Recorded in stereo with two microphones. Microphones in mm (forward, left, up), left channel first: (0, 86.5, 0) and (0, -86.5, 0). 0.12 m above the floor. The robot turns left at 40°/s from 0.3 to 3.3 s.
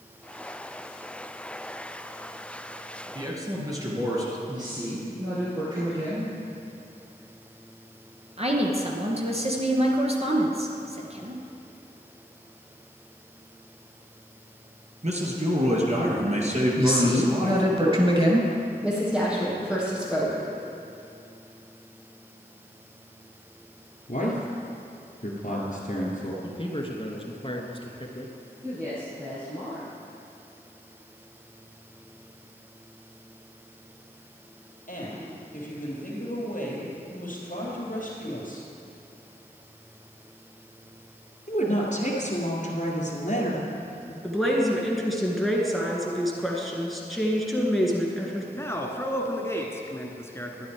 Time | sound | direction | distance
3.1 | a man speaking | 25° right (ahead or behind) | 2.5 m
4.5 | a woman speaking | 25° right (ahead or behind) | 3 m
8.4 | a woman speaking | 40° right (ahead or behind) | 1.6 m
15.0 | a man speaking | 40° right (ahead or behind) | 2.5 m
16.8 | a woman speaking | 30° right (ahead or behind) | 2 m
18.8 | a woman speaking | 5° right (ahead or behind) | 4 m
24.1 | a man speaking | 50° left (ahead or behind) | 2.5 m
26.4 | a man speaking | 35° left (ahead or behind) | 1.4 m
28.6 | a woman speaking | 20° right (ahead or behind) | 3.5 m
34.9 | a woman speaking | 55° left (ahead or behind) | 3.5 m
41.5 | a woman speaking | 50° left (ahead or behind) | 2 m
44.2 | a woman speaking | centre (ahead or behind) | 1.7 m
48.5 | a man speaking | 15° left (ahead or behind) | 1.1 m